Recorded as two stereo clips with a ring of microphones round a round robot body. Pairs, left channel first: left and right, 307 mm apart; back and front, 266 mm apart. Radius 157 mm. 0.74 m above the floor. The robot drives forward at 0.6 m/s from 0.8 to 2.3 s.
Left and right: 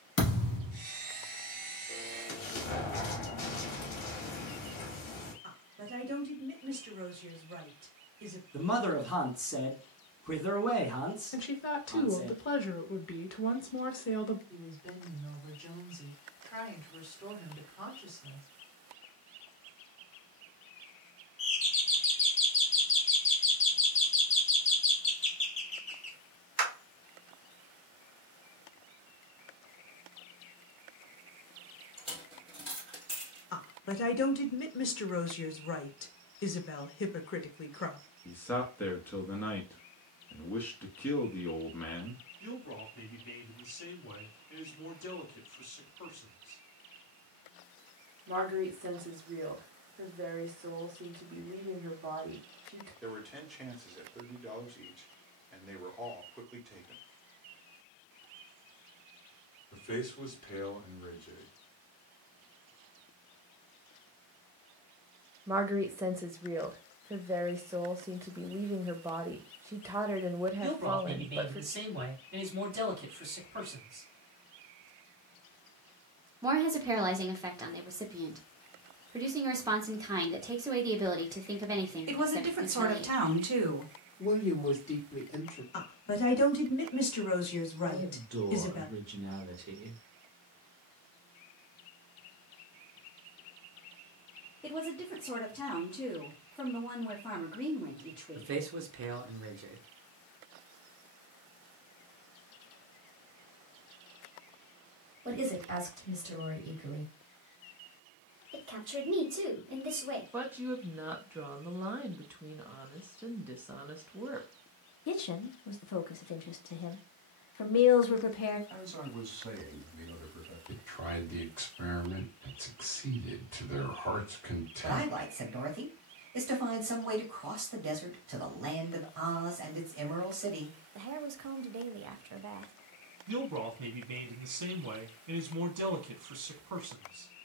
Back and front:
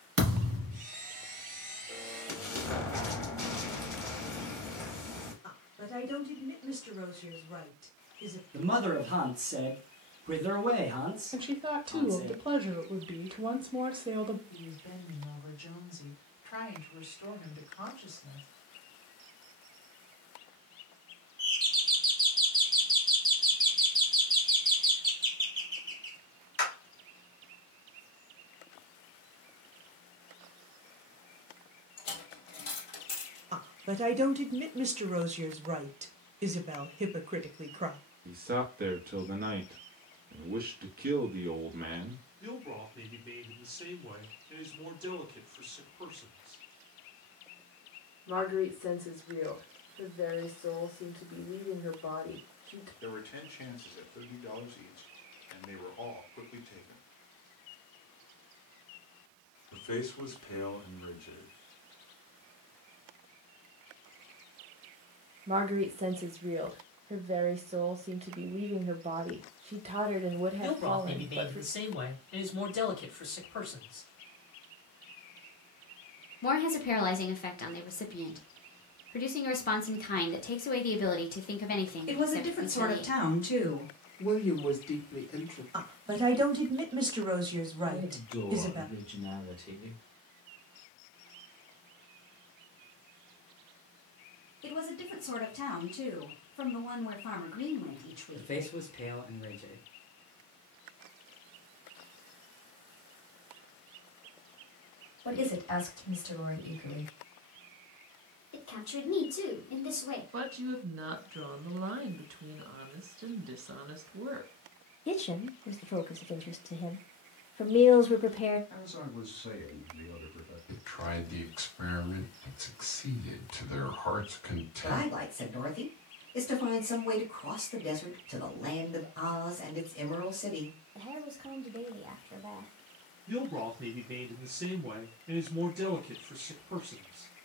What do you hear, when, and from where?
0.2 s a thud: 35° left, 1.1 m
1.9 s an explosion: 85° left, 1.2 m; by 5.3 s 100° left, 1.2 m
5.4 s a woman speaking: 115° right, 1.2 m
8.5 s a man speaking: 20° left, 1.1 m
11.3 s a woman speaking: 65° left, 0.7 m
14.5 s a woman speaking: 175° left, 1.9 m
21.4 s a doorbell: 55° left, 0.9 m
26.6 s a clap: 125° right, 1.0 m
32.0 s a dropped coin: straight behind, 1.8 m
33.5 s a woman speaking: 55° left, 0.6 m
38.2 s a man speaking: 10° left, 0.9 m
42.4 s a man speaking: 65° left, 1.2 m
48.3 s a woman speaking: 145° right, 1.5 m
53.0 s a man speaking: straight behind, 1.2 m
59.7 s a man speaking: 155° left, 1.8 m
65.5 s a woman speaking: 20° right, 0.5 m
70.6 s a man speaking: 150° right, 2 m
76.4 s a woman speaking: 160° right, 0.7 m
82.1 s a woman speaking: 120° right, 0.9 m
84.2 s a woman speaking: 155° left, 1.7 m
85.7 s a woman speaking: 75° left, 1.1 m
87.8 s a woman speaking: 120° right, 0.8 m
94.6 s a woman speaking: 175° left, 1.1 m
98.3 s a man speaking: 125° right, 0.6 m
105.2 s a woman speaking: 160° right, 2.5 m
108.5 s a woman speaking: 145° right, 1.6 m
110.3 s a woman speaking: 10° right, 0.6 m
115.1 s a woman speaking: 115° left, 0.7 m
118.7 s a man speaking: 115° right, 1.5 m
120.7 s a man speaking: 170° left, 1.9 m
124.8 s a man speaking: 125° right, 1.7 m
130.9 s a woman speaking: 70° right, 0.5 m
133.3 s a man speaking: 80° right, 0.9 m